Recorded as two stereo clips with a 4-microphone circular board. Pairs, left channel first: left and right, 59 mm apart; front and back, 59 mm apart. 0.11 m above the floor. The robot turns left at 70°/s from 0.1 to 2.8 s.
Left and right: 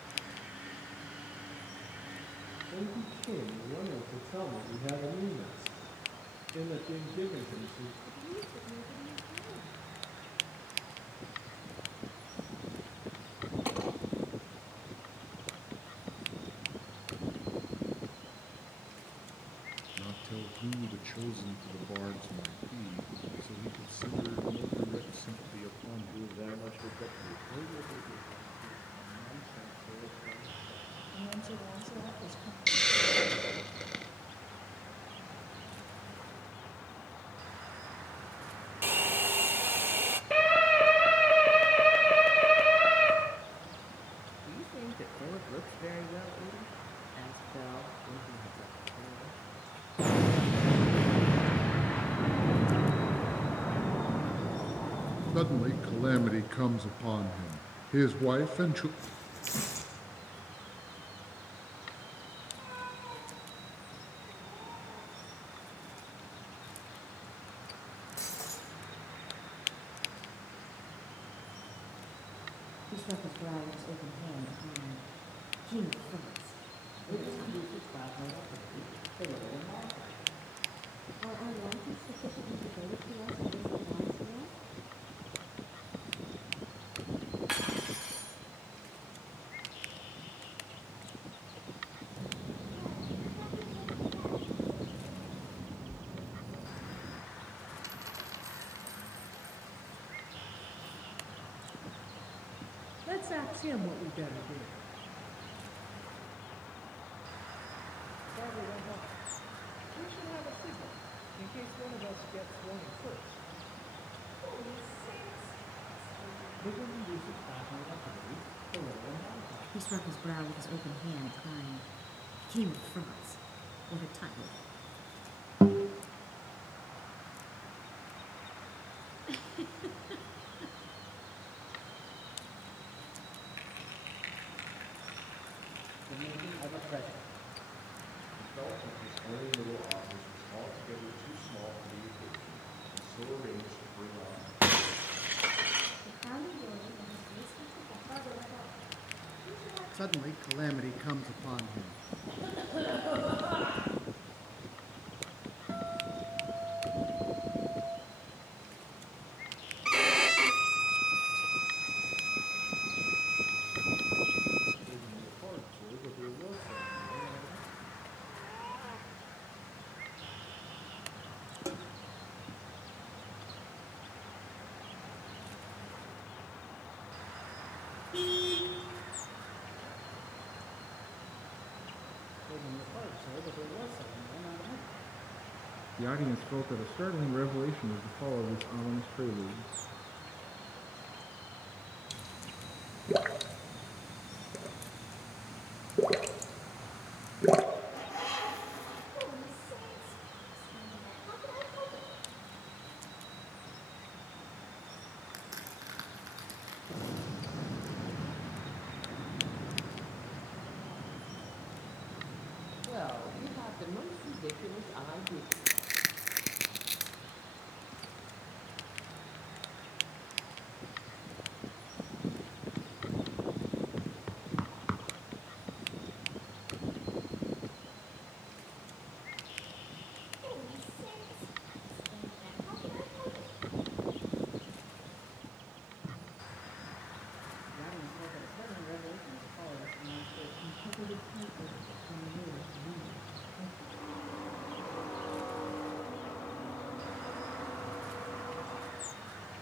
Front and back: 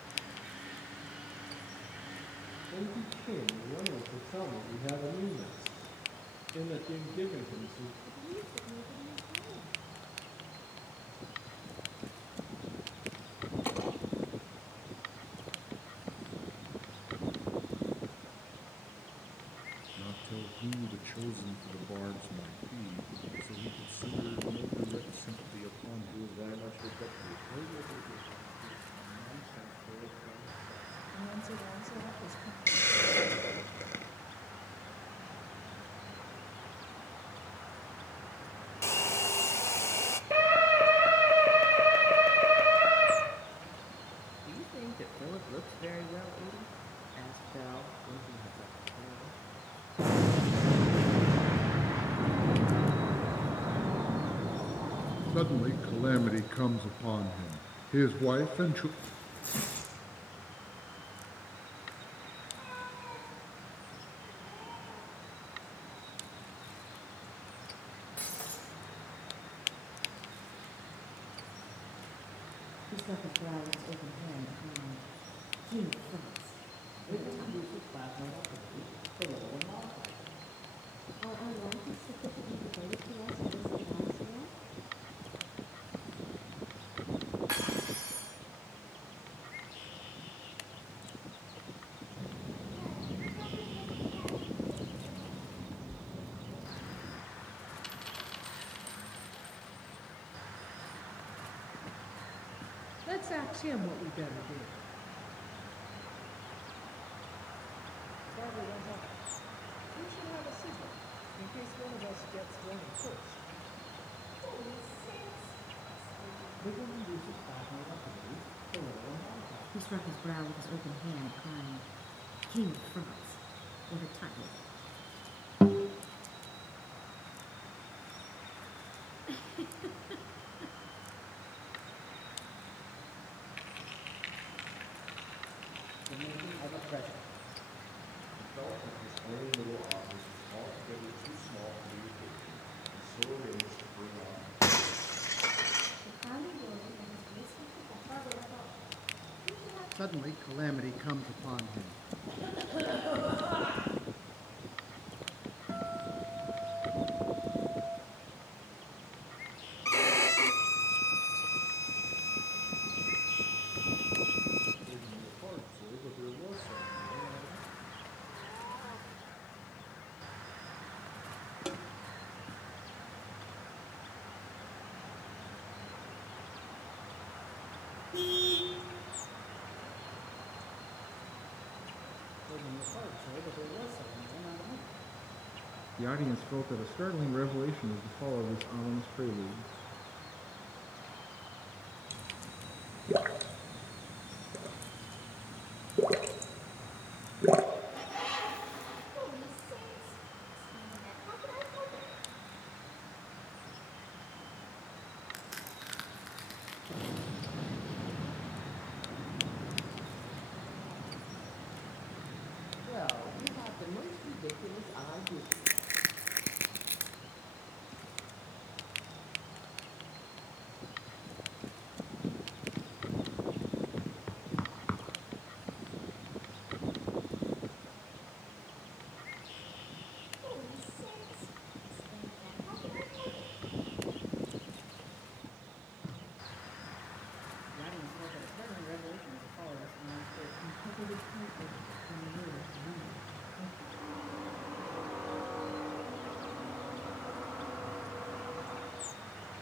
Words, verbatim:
When he came running to tell me he had a newness in it being given to me. Not tell who the chosen for the barbs might be, so he considered no direct sympathy upon who very much respected. And then Sir Lancelot was coming. Do you think that Philip looks very well, Edie? Asked Belle, winking at the tail. Suddenly, calamity comes upon him. His wife and children. He stuck his brow with his open hand behind King of France. While our life is sufficiently devoted to us in this advice world? Let's ask him what we better do. Sorry, don't help us. We should have a signal, in case one of us gets running first. Holy saints! He struck his brow with his open hand, crying, King of France. What a title. The making of a treasure. He felt that his own little office was altogether too small for the occasion, and so arranged to bring on. Suddenly, calamity comes upon him. The audience felt that a startling revelation was to follow this ominous prelude. Well, you have the most ridiculous idea.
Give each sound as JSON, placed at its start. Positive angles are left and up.
{"t": 2.7, "sound": "a man speaking", "azimuth_deg": -55, "distance_m": 3.0}
{"t": 8.0, "sound": "a woman speaking", "azimuth_deg": 150, "distance_m": 2.0}
{"t": 13.7, "sound": "a clap", "azimuth_deg": -45, "distance_m": 8.5}
{"t": 20.0, "sound": "a man speaking", "azimuth_deg": 35, "distance_m": 1.9}
{"t": 26.1, "sound": "a man speaking", "azimuth_deg": -155, "distance_m": 3.0}
{"t": 27.5, "sound": "a man speaking", "azimuth_deg": 155, "distance_m": 4.0}
{"t": 31.1, "sound": "a woman speaking", "azimuth_deg": 15, "distance_m": 3.5}
{"t": 32.7, "sound": "a hiss", "azimuth_deg": 15, "distance_m": 0.6}
{"t": 38.8, "sound": "a hair dryer", "azimuth_deg": -35, "distance_m": 0.6}
{"t": 40.3, "sound": "a scream", "azimuth_deg": 170, "distance_m": 2.0}
{"t": 44.5, "sound": "a woman speaking", "azimuth_deg": 50, "distance_m": 1.8}
{"t": 50.0, "sound": "an explosion", "azimuth_deg": 160, "distance_m": 3.0}
{"t": 55.3, "sound": "a man speaking", "azimuth_deg": -15, "distance_m": 1.2}
{"t": 59.0, "sound": "tearing paper", "azimuth_deg": 60, "distance_m": 4.0}
{"t": 62.5, "sound": "a cat meowing", "azimuth_deg": -85, "distance_m": 9.0}
{"t": 68.2, "sound": "breaking glass", "azimuth_deg": 60, "distance_m": 5.0}
{"t": 72.9, "sound": "a woman speaking", "azimuth_deg": -170, "distance_m": 3.0}
{"t": 77.1, "sound": "a man speaking", "azimuth_deg": 130, "distance_m": 5.5}
{"t": 81.2, "sound": "a woman speaking", "azimuth_deg": -35, "distance_m": 3.0}
{"t": 87.5, "sound": "cutlery clinking", "azimuth_deg": -170, "distance_m": 6.5}
{"t": 92.2, "sound": "a child speaking", "azimuth_deg": -90, "distance_m": 3.0}
{"t": 97.8, "sound": "a dropped coin", "azimuth_deg": -80, "distance_m": 1.1}
{"t": 103.1, "sound": "a woman speaking", "azimuth_deg": -70, "distance_m": 2.0}
{"t": 108.4, "sound": "a woman speaking", "azimuth_deg": 35, "distance_m": 2.5}
{"t": 114.4, "sound": "a woman speaking", "azimuth_deg": -50, "distance_m": 8.5}
{"t": 116.6, "sound": "a man speaking", "azimuth_deg": 0, "distance_m": 3.0}
{"t": 119.7, "sound": "a woman speaking", "azimuth_deg": 10, "distance_m": 1.7}
{"t": 125.6, "sound": "a guitar", "azimuth_deg": -100, "distance_m": 1.2}
{"t": 129.3, "sound": "a giggle", "azimuth_deg": 35, "distance_m": 1.4}
{"t": 133.6, "sound": "typing on a keyboard", "azimuth_deg": -110, "distance_m": 5.5}
{"t": 136.1, "sound": "a man speaking", "azimuth_deg": -20, "distance_m": 7.0}
{"t": 138.4, "sound": "a man speaking", "azimuth_deg": -160, "distance_m": 7.0}
{"t": 144.6, "sound": "breaking glass", "azimuth_deg": -30, "distance_m": 2.0}
{"t": 146.1, "sound": "a woman speaking", "azimuth_deg": 175, "distance_m": 7.0}
{"t": 148.1, "sound": "a woman speaking", "azimuth_deg": -50, "distance_m": 5.0}
{"t": 149.9, "sound": "a man speaking", "azimuth_deg": 165, "distance_m": 1.1}
{"t": 152.3, "sound": "a cough", "azimuth_deg": -140, "distance_m": 4.5}
{"t": 155.7, "sound": "a guitar", "azimuth_deg": -140, "distance_m": 1.6}
{"t": 159.8, "sound": "a violin", "azimuth_deg": -10, "distance_m": 0.6}
{"t": 164.8, "sound": "a man speaking", "azimuth_deg": -150, "distance_m": 3.0}
{"t": 166.6, "sound": "a cat meowing", "azimuth_deg": 5, "distance_m": 2.5}
{"t": 171.7, "sound": "tapping", "azimuth_deg": -100, "distance_m": 1.6}
{"t": 178.1, "sound": "a car horn", "azimuth_deg": 170, "distance_m": 3.0}
{"t": 182.5, "sound": "a man speaking", "azimuth_deg": -160, "distance_m": 3.0}
{"t": 186.0, "sound": "a man speaking", "azimuth_deg": -130, "distance_m": 1.2}
{"t": 192.1, "sound": "a pop", "azimuth_deg": -175, "distance_m": 1.1}
{"t": 197.7, "sound": "a bird", "azimuth_deg": 70, "distance_m": 5.0}
{"t": 199.1, "sound": "a woman speaking", "azimuth_deg": 110, "distance_m": 7.0}
{"t": 205.3, "sound": "a crack", "azimuth_deg": -90, "distance_m": 3.0}
{"t": 206.9, "sound": "an explosion", "azimuth_deg": 70, "distance_m": 1.7}
{"t": 212.9, "sound": "a woman speaking", "azimuth_deg": -15, "distance_m": 3.5}
{"t": 215.5, "sound": "a crack", "azimuth_deg": -170, "distance_m": 0.5}
{"t": 222.2, "sound": "tapping", "azimuth_deg": 65, "distance_m": 2.0}
{"t": 224.0, "sound": "knocking", "azimuth_deg": -25, "distance_m": 1.2}
{"t": 230.4, "sound": "a woman speaking", "azimuth_deg": -150, "distance_m": 3.5}
{"t": 236.0, "sound": "tape being pulled", "azimuth_deg": -95, "distance_m": 3.5}
{"t": 237.8, "sound": "a man speaking", "azimuth_deg": 85, "distance_m": 3.0}
{"t": 240.6, "sound": "a woman speaking", "azimuth_deg": 45, "distance_m": 4.0}
{"t": 243.8, "sound": "a squeak", "azimuth_deg": 125, "distance_m": 4.0}